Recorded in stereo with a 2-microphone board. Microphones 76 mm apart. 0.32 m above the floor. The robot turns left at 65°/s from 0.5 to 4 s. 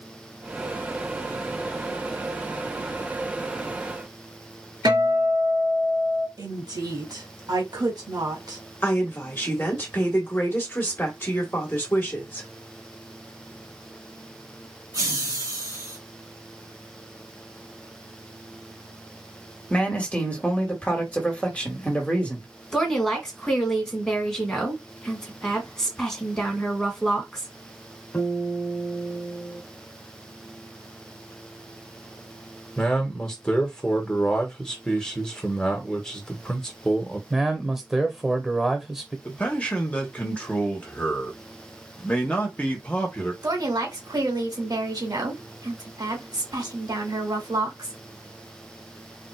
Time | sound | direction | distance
4.8 | a guitar | 80° right | 2.5 m
6.4 | a woman speaking | 65° right (ahead or behind) | 2 m
8.8 | a woman speaking | 25° left (ahead or behind) | 1.5 m
14.9 | laughter | 50° right (ahead or behind) | 2 m
19.7 | a man speaking | 15° left (ahead or behind) | 1.6 m
22.7 | a woman speaking | 5° left (ahead or behind) | 1.4 m
28.1 | a guitar | 30° left (ahead or behind) | 1.6 m
32.8 | a man speaking | 10° left (ahead or behind) | 1.0 m
37.3 | a man speaking | 5° right (ahead or behind) | 1.0 m
39.2 | a man speaking | 20° left (ahead or behind) | 1.0 m
43.4 | a woman speaking | 60° right (ahead or behind) | 2.5 m